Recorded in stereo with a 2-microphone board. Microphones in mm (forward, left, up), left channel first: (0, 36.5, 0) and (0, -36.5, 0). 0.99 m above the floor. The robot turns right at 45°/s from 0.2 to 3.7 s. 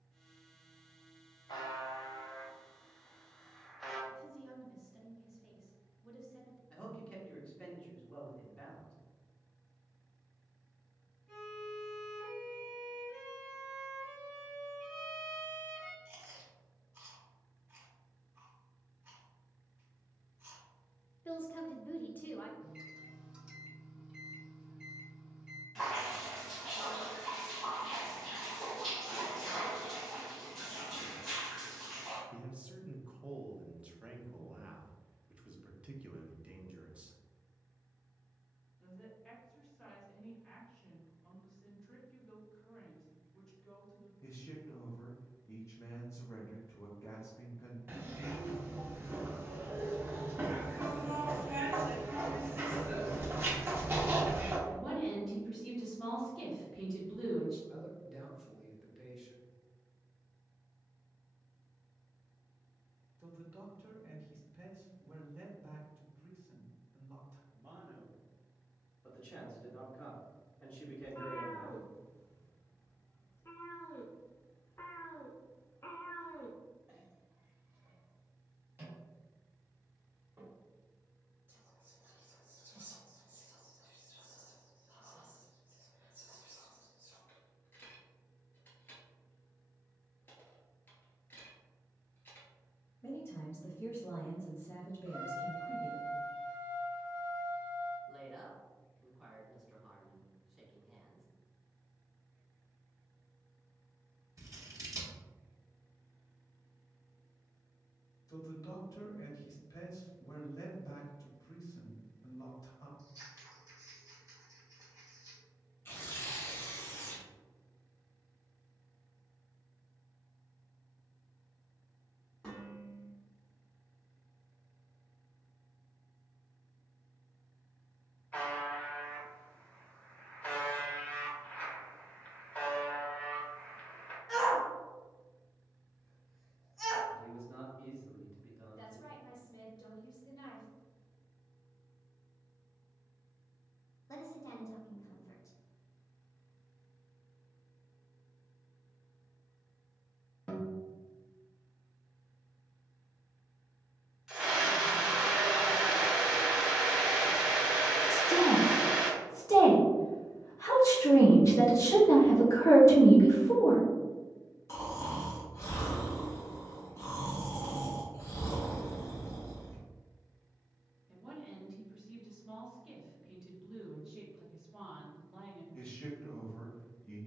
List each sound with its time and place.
1.5 s a buzzer: 70° left (ahead or behind), 0.7 m; by 4.0 s centre (ahead or behind), 0.7 m
4.1 s a woman speaking: 5° right (ahead or behind), 0.6 m
6.7 s a man speaking: 15° left (ahead or behind), 1.0 m
11.3 s a violin: centre (ahead or behind), 1.6 m
16.1 s chewing: 30° right (ahead or behind), 1.0 m
21.2 s a woman speaking: 25° left (ahead or behind), 0.6 m
22.6 s a microwave: 10° right (ahead or behind), 0.6 m
25.8 s dripping: 5° left (ahead or behind), 1.7 m
32.3 s a man speaking: 15° right (ahead or behind), 0.5 m
38.8 s a woman speaking: 5° left (ahead or behind), 1.3 m
44.2 s a man speaking: 40° left (ahead or behind), 0.5 m
47.9 s a zipper: 30° right (ahead or behind), 0.6 m
54.7 s a woman speaking: centre (ahead or behind), 1.1 m
57.7 s a man speaking: 5° right (ahead or behind), 0.7 m
63.2 s a man speaking: 30° right (ahead or behind), 1.0 m
67.5 s a man speaking: 40° right (ahead or behind), 1.5 m
69.0 s a man speaking: 15° left (ahead or behind), 1.8 m
71.0 s a cat meowing: 35° left (ahead or behind), 0.6 m
76.9 s a clink: 35° right (ahead or behind), 1.5 m
81.5 s whispering: 30° right (ahead or behind), 1.8 m
87.3 s a dropped coin: 25° left (ahead or behind), 1.3 m
93.0 s a woman speaking: 40° left (ahead or behind), 0.8 m
95.0 s a trumpet: 25° right (ahead or behind), 1.7 m
98.1 s a woman speaking: 5° right (ahead or behind), 1.1 m
104.4 s scissors: 50° right (ahead or behind), 0.8 m
108.3 s a man speaking: 60° left (ahead or behind), 1.2 m
113.0 s scissors: 50° right (ahead or behind), 1.6 m
115.8 s tearing paper: 35° left (ahead or behind), 0.9 m
122.4 s dishes clattering: 10° left (ahead or behind), 2.0 m
128.3 s a buzzer: 20° left (ahead or behind), 0.9 m
134.3 s a shout: centre (ahead or behind), 1.2 m
137.1 s a man speaking: 35° right (ahead or behind), 1.2 m
138.8 s a woman speaking: 80° left, 2.0 m
144.1 s a woman speaking: 45° left (ahead or behind), 0.9 m
150.5 s a guitar: 15° left (ahead or behind), 0.7 m
154.3 s a scream: 10° right (ahead or behind), 1.4 m
158.1 s a woman speaking: 45° left (ahead or behind), 1.1 m
164.7 s snoring: 40° left (ahead or behind), 0.9 m
171.1 s a woman speaking: 10° right (ahead or behind), 1.0 m
175.7 s a man speaking: 10° left (ahead or behind), 0.8 m